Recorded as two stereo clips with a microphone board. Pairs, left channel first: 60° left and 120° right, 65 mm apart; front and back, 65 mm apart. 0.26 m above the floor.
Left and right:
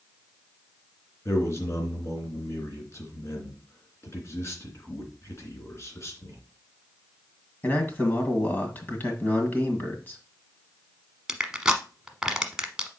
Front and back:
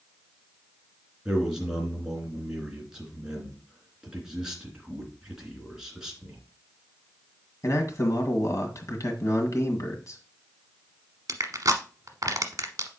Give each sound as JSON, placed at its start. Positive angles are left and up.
{"t": 1.2, "sound": "a man speaking", "azimuth_deg": 100, "distance_m": 2.5}
{"t": 7.6, "sound": "a man speaking", "azimuth_deg": 10, "distance_m": 1.8}
{"t": 11.3, "sound": "crushing", "azimuth_deg": 160, "distance_m": 1.0}